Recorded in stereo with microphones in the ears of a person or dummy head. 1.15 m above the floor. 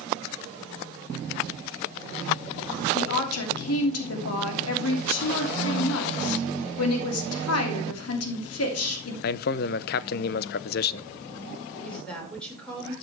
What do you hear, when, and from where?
3.0 s a woman speaking: 80° left, 3 m
9.2 s a man speaking: 55° left (ahead or behind), 0.5 m
11.8 s a woman speaking: 10° left (ahead or behind), 5 m